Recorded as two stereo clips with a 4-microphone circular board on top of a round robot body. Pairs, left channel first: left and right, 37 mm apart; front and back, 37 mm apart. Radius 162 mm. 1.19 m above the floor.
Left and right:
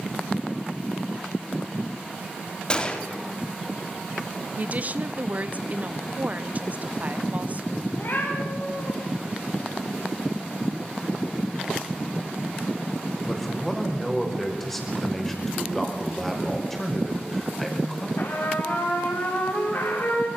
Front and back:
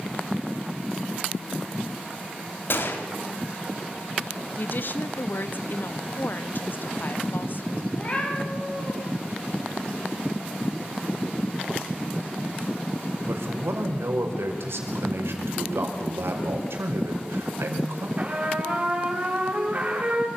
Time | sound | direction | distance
2.7 | a gunshot | 25° left | 4 m
4.6 | a woman speaking | 40° right | 1.7 m
7.9 | a cat meowing | 60° left | 6 m
13.3 | a man speaking | 175° left | 5.5 m
18.2 | a trumpet | 125° left | 8.5 m